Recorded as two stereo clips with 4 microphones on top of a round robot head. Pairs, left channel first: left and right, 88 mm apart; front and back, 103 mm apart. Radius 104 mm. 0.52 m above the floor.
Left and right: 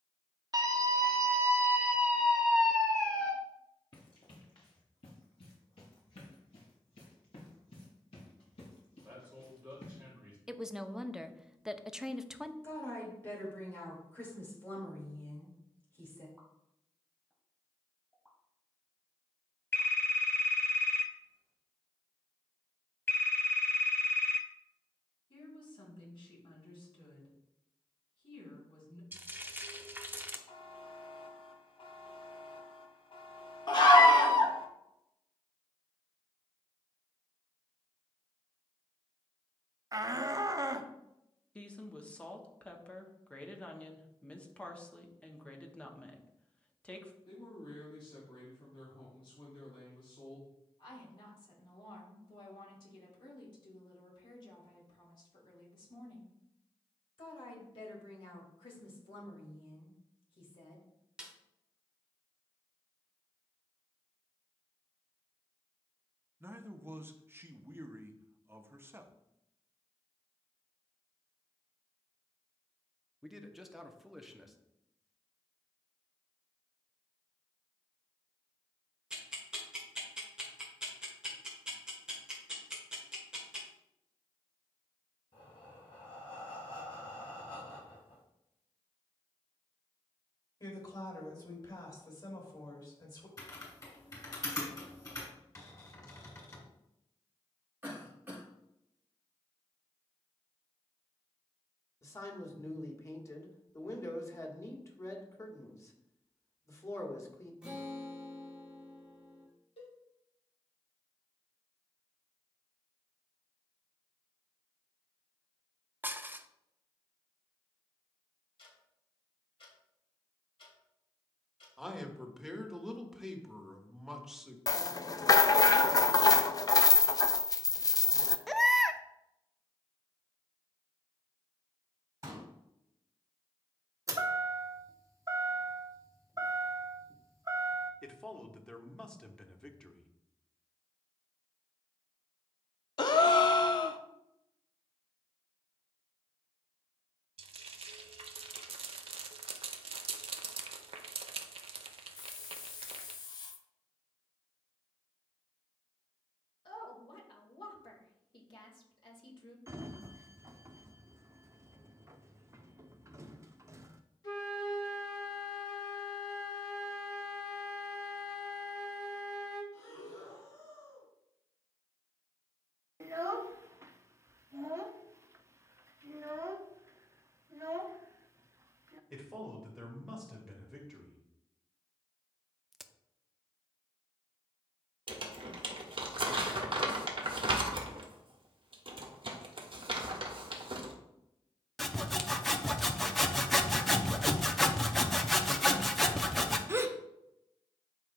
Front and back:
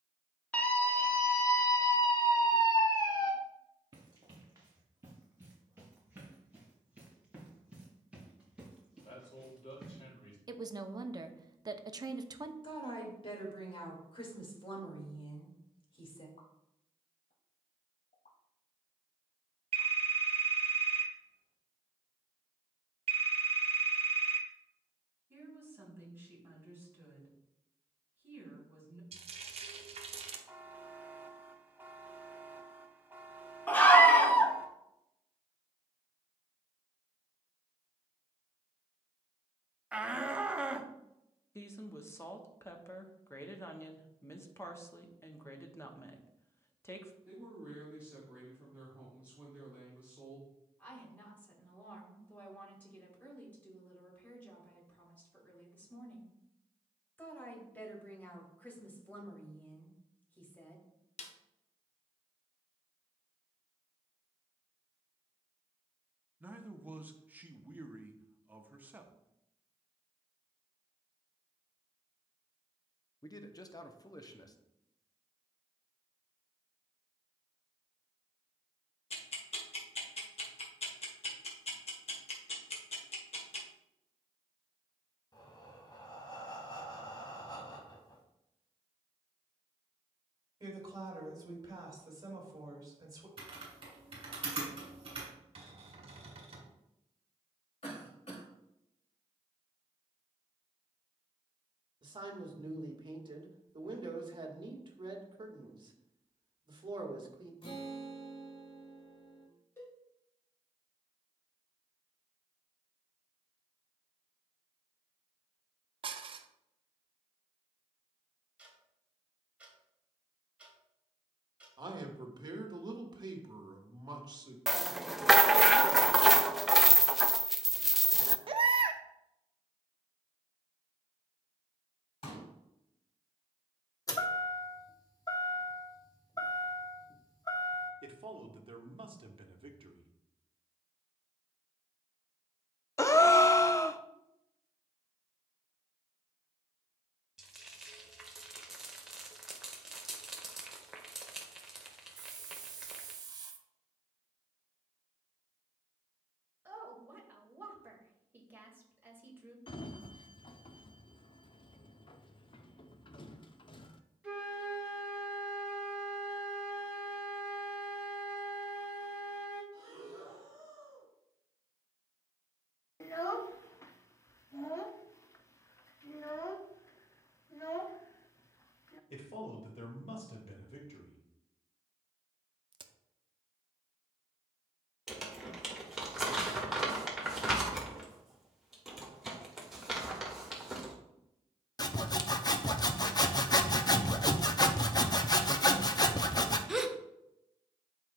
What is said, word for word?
That's old Dutch Henry's. It was no wonder that a train of twenty... Thought I'd better bring our Christmas flummery in, he said. Here was something she understood. Here was no... Seasoned with salt, pepper, grated onion, minced parsley, and grated nutmeg. Take. They were rarely separated from their homes when their land was sold. I had not set an alarm, though I wanted to get up early to do a little repair job I had promised for early this morning. Thought I'd better bring our Christmas flummery in, he said. Neither was she weary of herself. We did it just out of foolishness. Hear the clatter as we pass the semaphores and sw- The sign was newly painted. The windows had neat red curtains. The floor was clean. I have prepared a little paper of much significance. It followed that there must have been a victory. Oh, what a whopper! He gasped as he drew. It followed that there must have been a victory.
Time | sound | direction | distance
0.5 | a scream | 70° right | 1.8 m
3.9 | running footsteps | 130° left | 2 m
9.0 | a man speaking | 15° right | 4 m
10.5 | a woman speaking | 170° right | 0.8 m
12.6 | a woman speaking | 25° left | 2.5 m
16.4 | a pop | straight ahead | 1.2 m
19.7 | a phone ringing | 155° left | 1.4 m
25.3 | a woman speaking | 110° left | 4 m
29.1 | frying | 155° right | 0.9 m
30.5 | a buzzer | 105° left | 1.0 m
33.7 | a scream | 70° left | 1.4 m
39.9 | a shout | 105° right | 0.8 m
41.5 | a woman speaking | 30° left | 1.2 m
47.2 | a man speaking | 105° left | 3.5 m
50.8 | a woman speaking | 70° left | 3 m
57.2 | a woman speaking | 70° left | 2.5 m
61.2 | a snare drum | 5° right | 0.8 m
66.4 | a man speaking | 125° right | 1.0 m
73.2 | a man speaking | straight ahead | 0.9 m
79.1 | ticking | 5° right | 1.5 m
85.3 | breathing | 50° left | 1.7 m
90.6 | a woman speaking | 130° left | 4 m
93.4 | typing on a keyboard | 140° left | 2.5 m
95.5 | a cupboard door | 150° left | 1.9 m
97.8 | a cough | 20° right | 3.5 m
102.0 | a man speaking | 145° left | 1.8 m
107.6 | a guitar | 10° right | 2 m
109.8 | a cowbell | 65° left | 1.8 m
116.0 | dishes clattering | 155° right | 0.6 m
118.6 | ticking | 100° left | 2.5 m
121.8 | a man speaking | 175° right | 1.4 m
124.7 | a rattle | 90° left | 0.6 m
128.5 | a baby crying | straight behind | 0.7 m
132.2 | a pop | 30° right | 4 m
134.1 | a chime | 45° right | 1.1 m
138.0 | a man speaking | 170° left | 1.3 m
143.0 | a gasp | 60° left | 0.5 m
147.4 | frying | 95° right | 0.6 m
152.2 | a hiss | 130° left | 0.7 m
156.7 | a woman speaking | 110° left | 2 m
159.7 | a sliding door | 35° right | 0.5 m
164.2 | a flute | 105° left | 1.8 m
169.7 | breathing | 135° left | 4 m
173.0 | a child speaking | 50° right | 0.6 m
179.1 | a man speaking | 5° right | 2.5 m
182.7 | a crack | 175° right | 0.7 m
185.1 | crumpling | 95° right | 1.3 m
191.8 | sawing | 5° left | 0.8 m
196.7 | a gasp | 100° right | 0.8 m